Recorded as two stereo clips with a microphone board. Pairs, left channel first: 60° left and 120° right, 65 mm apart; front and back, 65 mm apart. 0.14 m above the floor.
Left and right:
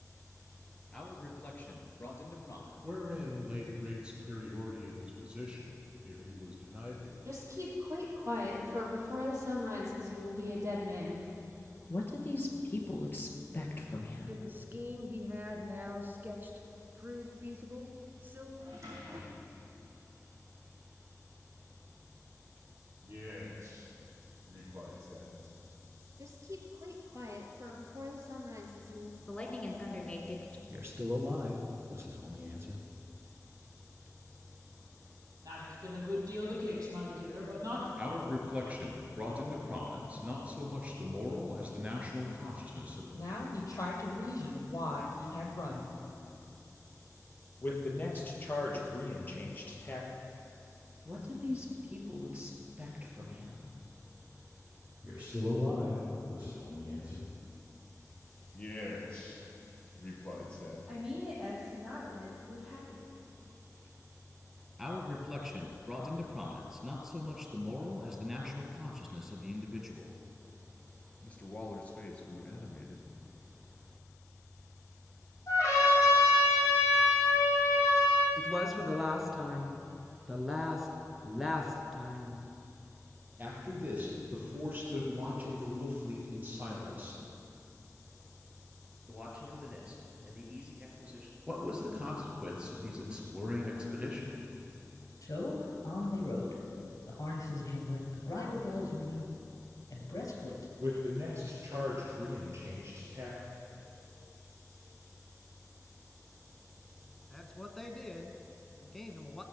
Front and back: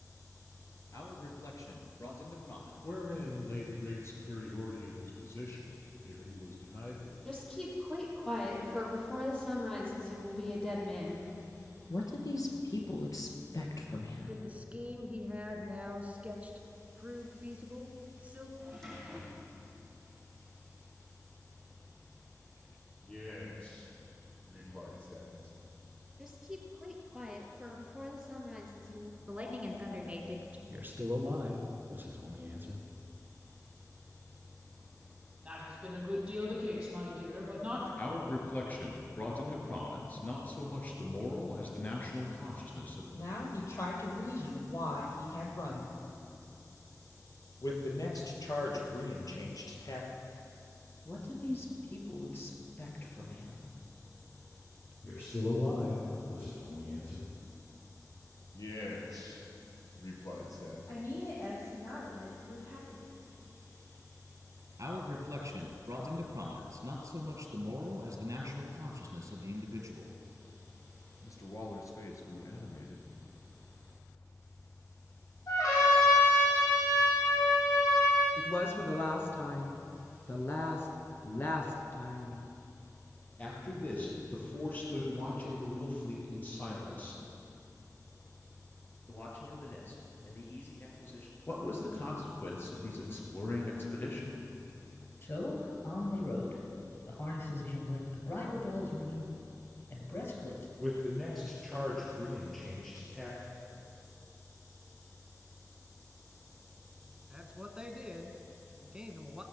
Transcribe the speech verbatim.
Our reflection brought him to prominence. Wherein Lady great superiority in his position, if he was denied it. Just keep quite quiet, for before the sun rises you will be a dead man. What did these people expect from him? Did the scheme he had now sketched prove feasible? Silver? Yes, replied Thaddeus. Just keep quite quiet, for before the sun rises you will... The lightning and thunder made big... You're still alive, was his only answer. That's been a good deal the case, my dear, but not... Our reflection brought into prominence not so much the moral as the national consciousness of... Now he tried to reason why he had run. With the next charge, Green changed tack. What did these people expect from him? You're still alive, was his only answer. Yes, replied Thaddeus. I mean it as not as we happened. Our reflection brought into prominence not so much the moral as the national consciousness of the individual. Mister Waller's face grew animated. It was for the last time. The last, last time. After this, the four stood watching the little fleet in silence. The watching of the nest and the easy acquisition. What was the consequence of these exploring expedition? So, on they rode, the harnesses jingling, bridle bells ringing, and breastplate. With the next charge, Green changed tack. That's what they did. Gave them what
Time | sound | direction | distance
0.9 | a man speaking | 20° right | 2.5 m
2.8 | a man speaking | 50° right | 3 m
7.2 | a woman speaking | 85° right | 4 m
11.9 | a man speaking | 5° left | 2 m
14.3 | a woman speaking | 135° right | 1.6 m
18.6 | a drawer | 85° right | 4 m
23.0 | a man speaking | 75° right | 5 m
26.2 | a woman speaking | 100° right | 2.5 m
29.3 | a woman speaking | 125° left | 1.8 m
30.7 | a man speaking | 135° right | 2.5 m
35.5 | a woman speaking | 105° right | 5 m
38.0 | a man speaking | 60° right | 2 m
43.1 | a woman speaking | 30° left | 3.5 m
47.6 | a man speaking | straight ahead | 3 m
51.0 | a man speaking | 55° right | 3 m
55.0 | a man speaking | 50° right | 4.5 m
58.5 | a man speaking | 10° right | 3.5 m
60.9 | a woman speaking | 45° right | 5.5 m
64.8 | a man speaking | 155° left | 2.5 m
71.2 | a man speaking | 5° right | 2 m
75.5 | a trumpet | 15° left | 4.5 m
78.4 | a woman speaking | 35° right | 1.8 m
83.4 | a man speaking | 65° right | 4 m
89.1 | a man speaking | 50° right | 3 m
91.5 | a man speaking | 50° right | 3 m
95.2 | a man speaking | 40° left | 3 m
100.8 | a man speaking | 90° right | 3 m
107.3 | a man speaking | 135° left | 1.1 m